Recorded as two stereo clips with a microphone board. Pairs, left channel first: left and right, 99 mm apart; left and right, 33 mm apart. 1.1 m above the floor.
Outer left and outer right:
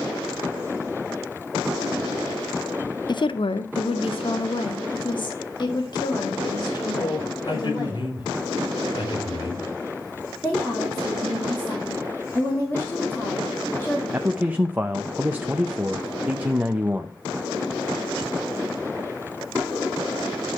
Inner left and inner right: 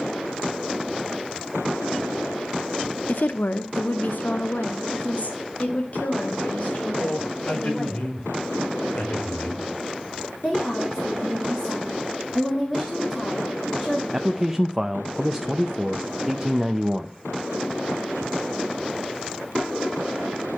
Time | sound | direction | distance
3.1 | a woman speaking | 50° left (ahead or behind) | 0.5 m
7.0 | a man speaking | 55° left (ahead or behind) | 4.5 m
10.4 | a woman speaking | 20° left (ahead or behind) | 2.5 m
14.1 | a man speaking | 20° right (ahead or behind) | 0.6 m